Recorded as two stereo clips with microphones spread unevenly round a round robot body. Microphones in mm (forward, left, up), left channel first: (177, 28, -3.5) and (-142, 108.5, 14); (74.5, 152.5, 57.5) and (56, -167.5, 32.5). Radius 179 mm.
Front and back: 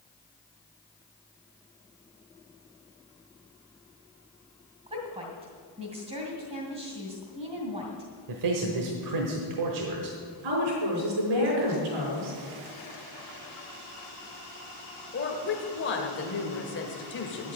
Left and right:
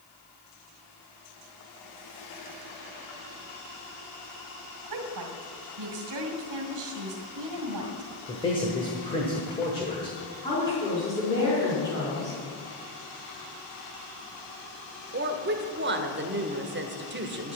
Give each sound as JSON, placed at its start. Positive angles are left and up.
{"t": 4.9, "sound": "a woman speaking", "azimuth_deg": -120, "distance_m": 2.0}
{"t": 8.3, "sound": "a man speaking", "azimuth_deg": 160, "distance_m": 1.3}
{"t": 10.4, "sound": "a woman speaking", "azimuth_deg": 165, "distance_m": 5.5}
{"t": 15.1, "sound": "a woman speaking", "azimuth_deg": -55, "distance_m": 1.5}